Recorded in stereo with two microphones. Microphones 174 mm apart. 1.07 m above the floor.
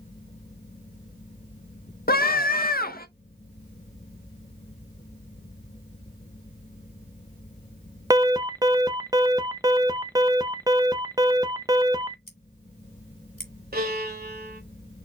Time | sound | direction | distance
2.1 | a scream | 60° left (ahead or behind) | 0.9 m
8.1 | an alarm | 20° right (ahead or behind) | 0.7 m
12.3 | scissors | 60° left (ahead or behind) | 1.9 m
13.7 | a violin | 65° right (ahead or behind) | 1.9 m